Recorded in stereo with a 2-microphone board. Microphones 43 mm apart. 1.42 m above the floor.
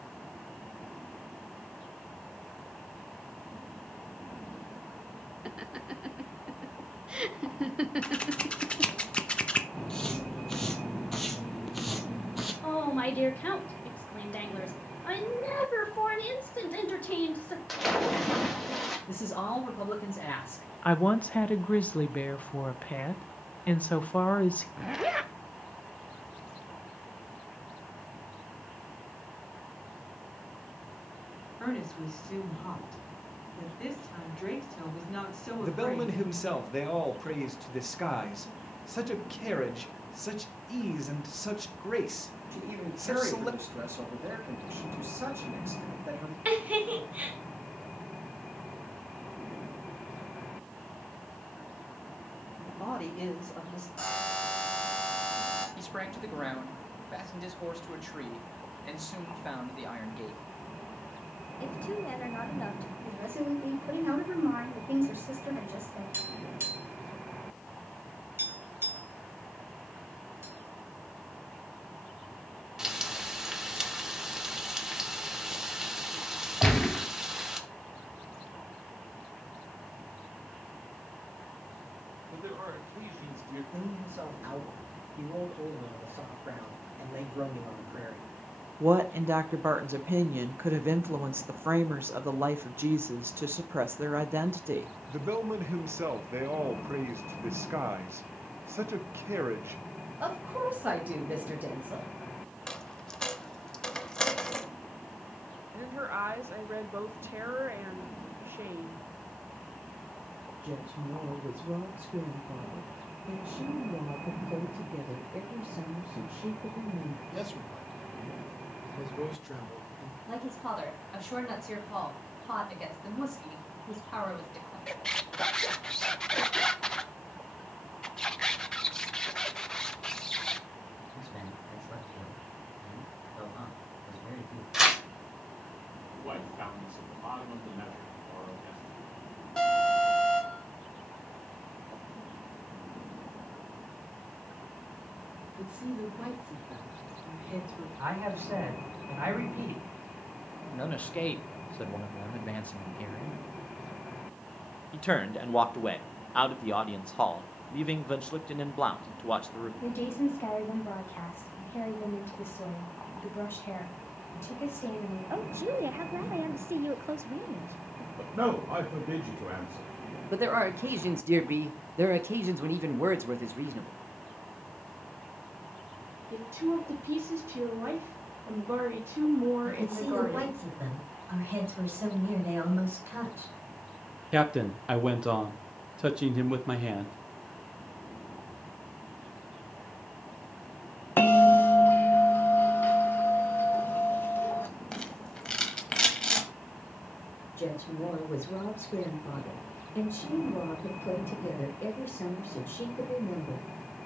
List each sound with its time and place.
5.5 s laughter: 25° right (ahead or behind), 0.9 m
8.0 s scissors: 25° left (ahead or behind), 0.7 m
9.8 s footsteps: 15° left (ahead or behind), 1.5 m; by 12.5 s 5° right (ahead or behind), 1.6 m
12.6 s a woman speaking: 35° left (ahead or behind), 1.9 m
17.7 s a splash: centre (ahead or behind), 2 m
19.1 s a man speaking: 60° left (ahead or behind), 1.6 m
20.8 s a woman speaking: 35° left (ahead or behind), 0.7 m
24.8 s a zipper: 10° right (ahead or behind), 0.5 m
31.6 s a woman speaking: 15° left (ahead or behind), 3.5 m
35.6 s a man speaking: 5° left (ahead or behind), 1.2 m
42.5 s a man speaking: 85° right, 2.5 m
46.5 s a giggle: 40° right (ahead or behind), 1.3 m
52.6 s a man speaking: 20° left (ahead or behind), 3 m
54.0 s a buzzer: 25° left (ahead or behind), 3 m
55.8 s a man speaking: 5° left (ahead or behind), 1.8 m
61.6 s a woman speaking: 30° left (ahead or behind), 1.5 m
63.0 s a woman speaking: 70° right (ahead or behind), 3.5 m
66.1 s tapping: 65° right (ahead or behind), 3.5 m
72.8 s frying: 10° right (ahead or behind), 1.0 m
76.6 s a gunshot: 15° left (ahead or behind), 3.5 m
82.3 s a man speaking: 85° right, 2 m
83.7 s a man speaking: 60° right (ahead or behind), 2.5 m
88.8 s a woman speaking: 60° right (ahead or behind), 0.9 m
95.1 s a man speaking: 75° right (ahead or behind), 1.0 m
100.2 s a woman speaking: 40° right (ahead or behind), 1.7 m
102.7 s a dropped coin: 15° left (ahead or behind), 0.8 m
105.7 s a woman speaking: 65° right (ahead or behind), 0.9 m
110.6 s a woman speaking: 45° right (ahead or behind), 1.4 m
117.3 s a man speaking: 5° right (ahead or behind), 1.9 m
120.3 s a woman speaking: 5° left (ahead or behind), 2.5 m
124.9 s a squeak: 15° left (ahead or behind), 0.5 m
131.1 s a man speaking: 5° left (ahead or behind), 3.5 m
134.7 s tearing paper: 10° right (ahead or behind), 3 m
136.1 s a man speaking: 30° right (ahead or behind), 4 m
139.6 s an alarm: 20° left (ahead or behind), 2.5 m
145.4 s a woman speaking: 30° right (ahead or behind), 4 m
148.0 s a man speaking: 70° right (ahead or behind), 4.5 m
150.7 s a man speaking: 35° left (ahead or behind), 0.9 m
154.9 s a man speaking: 25° left (ahead or behind), 0.7 m
159.8 s a woman speaking: 65° left (ahead or behind), 2.5 m
165.3 s a woman speaking: 75° right (ahead or behind), 0.7 m
168.2 s a man speaking: 65° right (ahead or behind), 1.7 m
170.3 s a man speaking: 70° right (ahead or behind), 0.9 m
176.3 s a woman speaking: 85° right, 3.5 m
179.7 s a woman speaking: 65° right (ahead or behind), 4.5 m
184.3 s a man speaking: 20° right (ahead or behind), 0.7 m
191.2 s a bell: 55° left (ahead or behind), 1.1 m
194.9 s a rattle: 15° left (ahead or behind), 1.4 m
197.5 s a woman speaking: 65° left (ahead or behind), 1.8 m